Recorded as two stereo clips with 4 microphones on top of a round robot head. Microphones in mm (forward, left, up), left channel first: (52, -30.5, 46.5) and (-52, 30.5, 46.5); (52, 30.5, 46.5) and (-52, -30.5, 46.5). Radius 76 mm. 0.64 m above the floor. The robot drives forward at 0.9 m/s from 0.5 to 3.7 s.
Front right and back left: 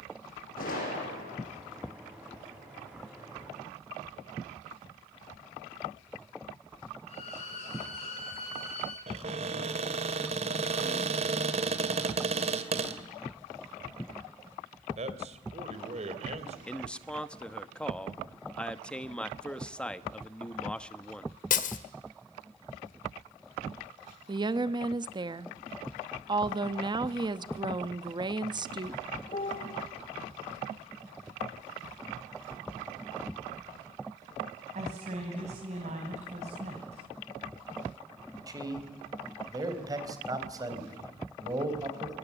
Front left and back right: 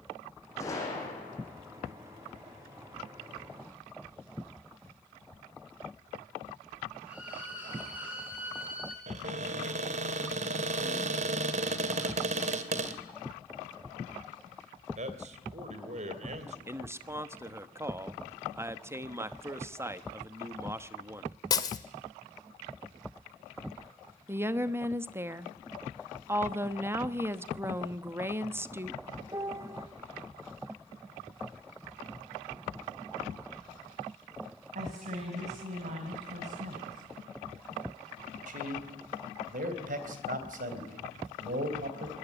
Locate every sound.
0.6 s a gunshot: 35° right, 9 m; by 1.5 s 40° right, 8.5 m
7.1 s a violin: 70° right, 10 m
9.1 s a cupboard door: 175° right, 2 m
15.0 s a man speaking: 175° right, 3 m
16.7 s a man speaking: 105° right, 1.2 m
21.5 s breaking glass: 30° right, 1.6 m
24.3 s a woman speaking: 155° left, 1.0 m
29.3 s a piano: 80° right, 1.1 m
34.8 s a woman speaking: 175° right, 4.5 m
38.5 s a man speaking: 150° right, 4 m